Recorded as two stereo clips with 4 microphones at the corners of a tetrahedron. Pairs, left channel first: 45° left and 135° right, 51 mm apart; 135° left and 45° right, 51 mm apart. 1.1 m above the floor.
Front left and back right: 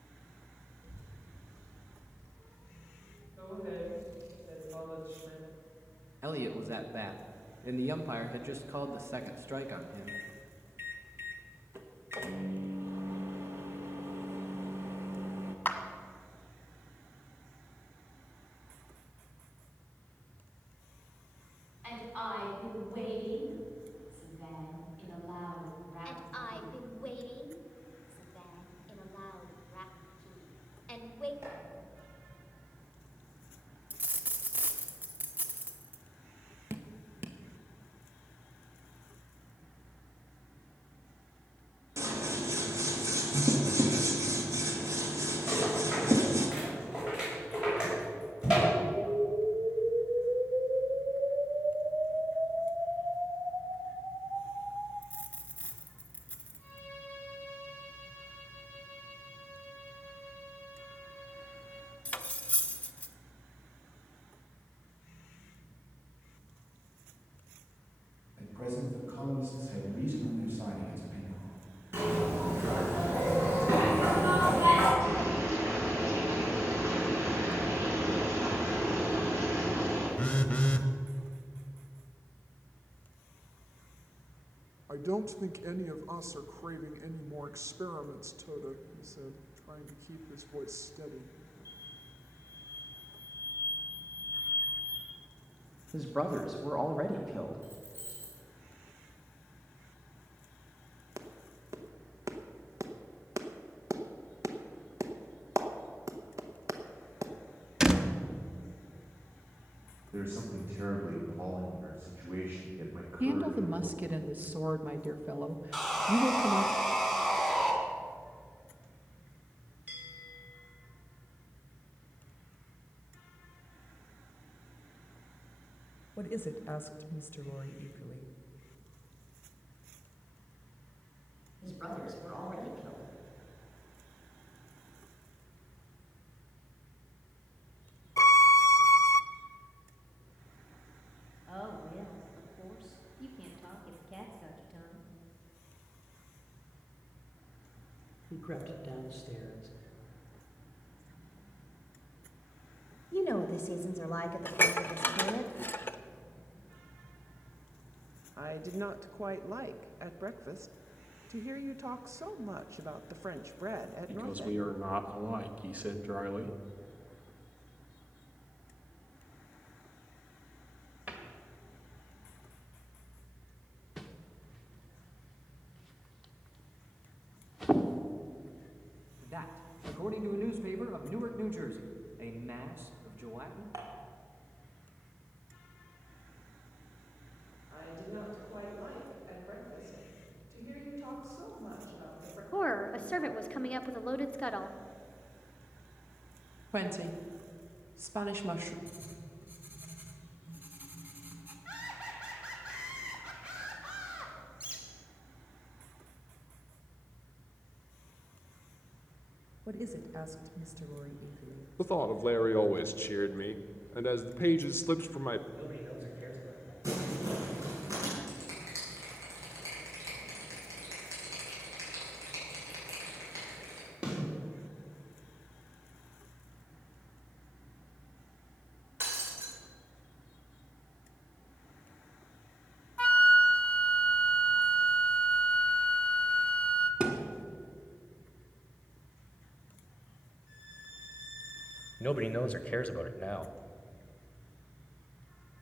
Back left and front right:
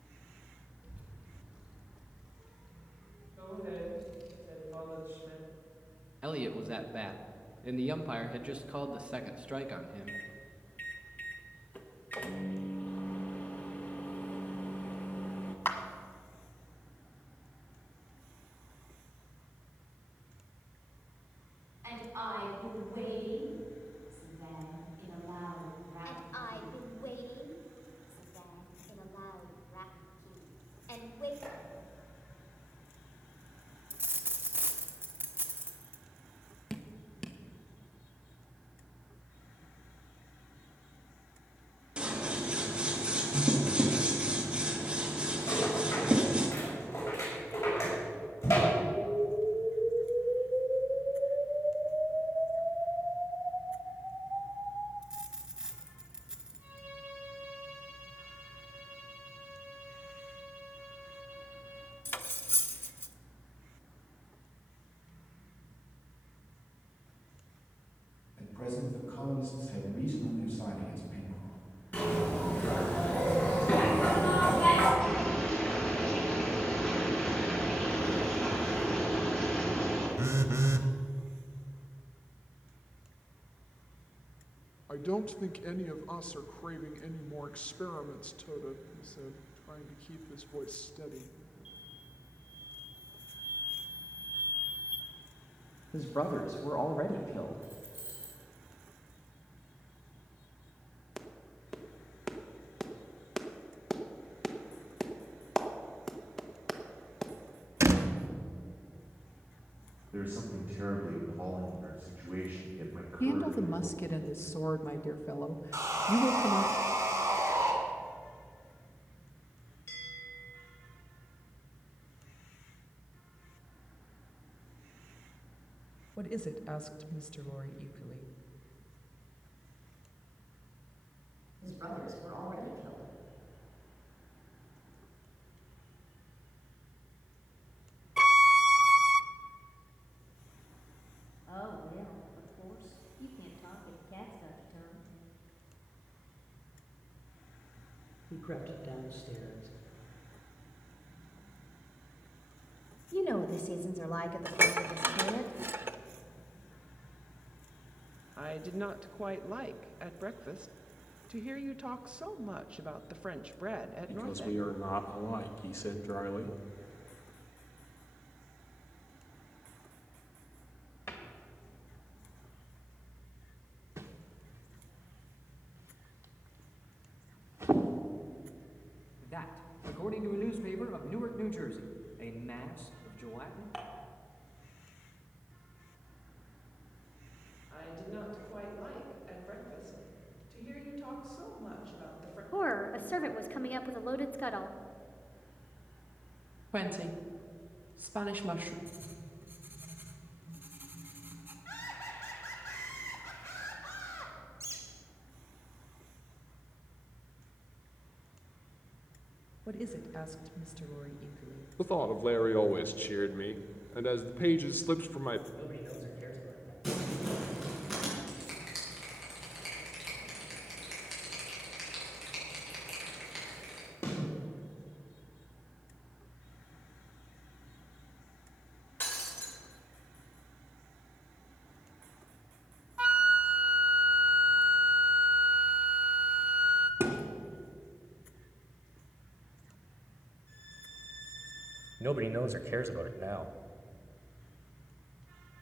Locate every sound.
0.8 s a child speaking: 100° right, 1.5 m; by 4.4 s 145° right, 3.5 m
3.4 s a woman speaking: 95° right, 6.5 m
6.2 s a man speaking: 110° right, 1.2 m
10.1 s a microwave: 170° right, 1.3 m
15.7 s a clap: 100° left, 1.4 m
21.8 s a woman speaking: 80° right, 7.5 m
26.1 s a woman speaking: 120° left, 2 m
31.4 s chopping: 170° right, 5.5 m
33.9 s a dropped coin: 85° right, 1.2 m
36.7 s dripping: 150° right, 0.9 m
42.0 s scissors: 115° right, 2.0 m
45.5 s a rattle: 155° left, 6.5 m
49.0 s an explosion: 125° right, 1.9 m
55.0 s a dropped coin: 20° left, 1.2 m
56.6 s a violin: 105° right, 7 m
62.0 s cutlery clinking: 100° left, 0.7 m
68.4 s a man speaking: straight behind, 6 m
71.9 s a zipper: 175° right, 5 m
75.0 s boiling: 160° right, 7 m
80.2 s a phone buzzing: 25° right, 0.9 m
84.9 s a woman speaking: 160° right, 0.7 m
91.7 s an explosion: 120° right, 4 m
95.9 s a woman speaking: 140° left, 1.0 m
97.6 s keys jangling: 95° right, 5 m
101.2 s a clap: 145° right, 0.8 m
107.8 s a door slam: 55° right, 0.8 m
110.1 s a man speaking: 95° right, 2.0 m
113.2 s a woman speaking: 170° left, 1.1 m
115.7 s sawing: 50° right, 2.5 m
119.9 s a bell: 170° left, 4.5 m
126.2 s a woman speaking: 70° left, 0.9 m
131.6 s a woman speaking: 55° right, 5 m
138.2 s a violin: 35° left, 0.6 m
141.5 s a woman speaking: 145° left, 1.2 m
148.3 s a man speaking: 125° left, 1.4 m
153.1 s a woman speaking: 100° left, 1.0 m
154.4 s dishes clattering: 5° right, 0.6 m
158.4 s a woman speaking: 115° right, 0.7 m
164.1 s a man speaking: 165° left, 1.2 m
171.1 s a cupboard door: 165° left, 1.9 m
174.0 s a whoosh: 45° right, 0.9 m
179.2 s a man speaking: 175° right, 1.6 m
183.7 s dishes clattering: 135° right, 1.7 m
187.7 s a woman speaking: 150° right, 5 m
192.5 s a woman speaking: 100° left, 0.9 m
196.7 s a woman speaking: 100° right, 1.3 m
198.9 s writing: 85° right, 1.5 m
201.7 s laughter: 155° left, 3 m
204.6 s a bird: 70° right, 1.3 m
209.7 s a woman speaking: 150° right, 1.1 m
211.8 s a man speaking: 85° left, 0.7 m
215.5 s a man speaking: 170° left, 3.5 m
216.8 s crumpling: 140° right, 6.5 m
218.3 s a finger snap: 135° right, 7 m
224.0 s a snare drum: 160° left, 4 m
229.0 s breaking glass: 175° right, 2 m
233.0 s a flute: straight ahead, 0.7 m
237.0 s a thud: 70° right, 1.6 m
240.5 s a violin: 175° left, 4.5 m
242.0 s a man speaking: 20° right, 0.8 m